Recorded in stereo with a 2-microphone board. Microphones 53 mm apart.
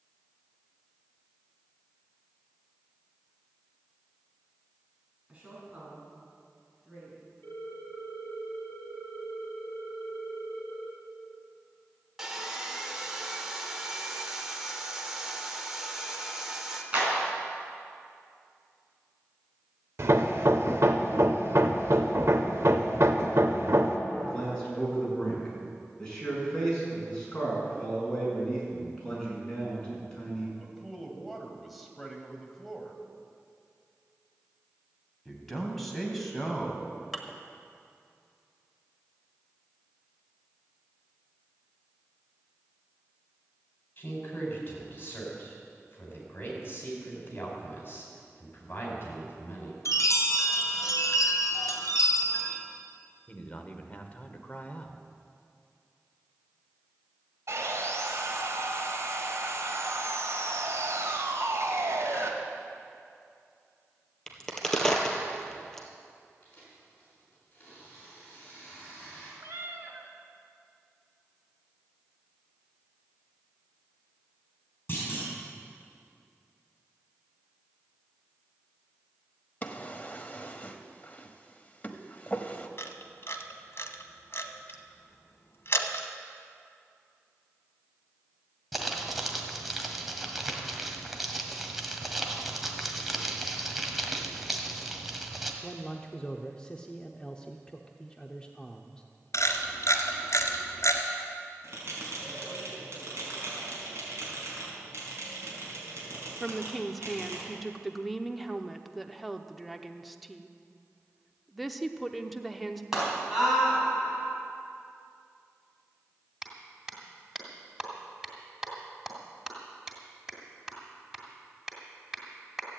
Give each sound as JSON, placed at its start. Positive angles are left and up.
{"t": 5.3, "sound": "a woman speaking", "side_deg": -30, "distance_m": 5.5}
{"t": 7.4, "sound": "a ringtone", "side_deg": 45, "distance_m": 5.0}
{"t": 12.2, "sound": "sawing", "side_deg": -10, "distance_m": 1.5}
{"t": 16.9, "sound": "a clap", "side_deg": -25, "distance_m": 5.0}
{"t": 20.0, "sound": "hammering", "side_deg": -60, "distance_m": 0.9}
{"t": 24.2, "sound": "a man speaking", "side_deg": 10, "distance_m": 6.0}
{"t": 30.6, "sound": "a man speaking", "side_deg": 0, "distance_m": 2.5}
{"t": 35.2, "sound": "a man speaking", "side_deg": 0, "distance_m": 3.0}
{"t": 37.1, "sound": "dishes clattering", "side_deg": 0, "distance_m": 1.6}
{"t": 44.0, "sound": "a man speaking", "side_deg": 35, "distance_m": 4.5}
{"t": 49.9, "sound": "a chime", "side_deg": 75, "distance_m": 1.7}
{"t": 53.3, "sound": "a man speaking", "side_deg": 25, "distance_m": 1.3}
{"t": 57.5, "sound": "sawing", "side_deg": -65, "distance_m": 1.8}
{"t": 64.3, "sound": "a crack", "side_deg": 10, "distance_m": 1.9}
{"t": 66.4, "sound": "tearing paper", "side_deg": 25, "distance_m": 6.5}
{"t": 69.4, "sound": "a cat meowing", "side_deg": -60, "distance_m": 2.0}
{"t": 74.9, "sound": "a clunk", "side_deg": 35, "distance_m": 6.0}
{"t": 79.6, "sound": "a drawer", "side_deg": 30, "distance_m": 1.1}
{"t": 82.8, "sound": "a camera shutter", "side_deg": 50, "distance_m": 1.0}
{"t": 88.7, "sound": "crumpling", "side_deg": -5, "distance_m": 1.5}
{"t": 95.6, "sound": "a man speaking", "side_deg": 15, "distance_m": 0.8}
{"t": 99.3, "sound": "a camera shutter", "side_deg": 65, "distance_m": 1.5}
{"t": 101.6, "sound": "a bell", "side_deg": -55, "distance_m": 4.5}
{"t": 106.4, "sound": "a woman speaking", "side_deg": 0, "distance_m": 0.7}
{"t": 112.9, "sound": "a scream", "side_deg": -10, "distance_m": 4.5}
{"t": 116.4, "sound": "a clap", "side_deg": -10, "distance_m": 2.5}